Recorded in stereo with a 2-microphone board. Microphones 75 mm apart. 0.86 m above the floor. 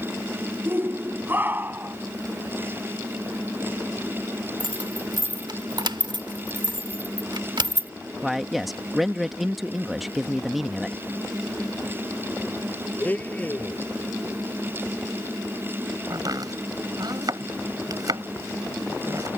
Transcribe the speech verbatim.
Why, yes, render it into English. Give me the meaning of it.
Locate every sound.
0.7 s a shout: 25° right (ahead or behind)
4.6 s keys jangling: 90° right
8.2 s a man speaking: centre (ahead or behind)
13.0 s a blender: 20° left (ahead or behind)
16.1 s chopping: 60° right (ahead or behind)